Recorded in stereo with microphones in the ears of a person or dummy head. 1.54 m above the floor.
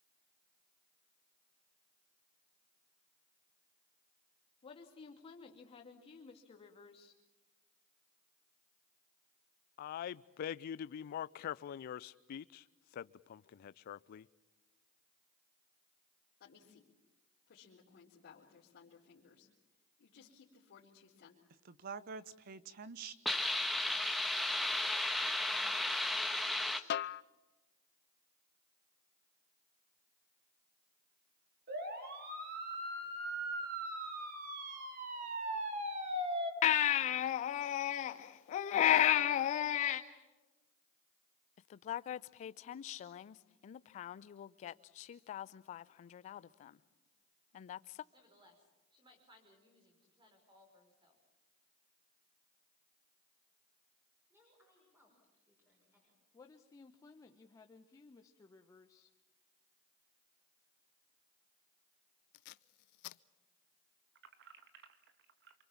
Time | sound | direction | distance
4.6 | a woman speaking | 30° left (ahead or behind) | 2.5 m
9.8 | a man speaking | 55° left (ahead or behind) | 0.6 m
16.4 | a woman speaking | 65° left (ahead or behind) | 4 m
21.5 | a woman speaking | 55° right (ahead or behind) | 0.9 m
23.2 | a hiss | centre (ahead or behind) | 1.3 m
26.9 | a snare drum | 55° left (ahead or behind) | 0.6 m
31.7 | a siren | 60° right (ahead or behind) | 5 m
36.6 | a baby crying | 40° left (ahead or behind) | 1.3 m
41.6 | a woman speaking | 35° left (ahead or behind) | 0.6 m
48.1 | a woman speaking | 30° right (ahead or behind) | 5 m
54.3 | a woman speaking | 15° right (ahead or behind) | 6.5 m
56.3 | a woman speaking | 25° left (ahead or behind) | 1.1 m
62.3 | tape being pulled | 60° left (ahead or behind) | 0.6 m
64.2 | keys jangling | 70° right (ahead or behind) | 1.4 m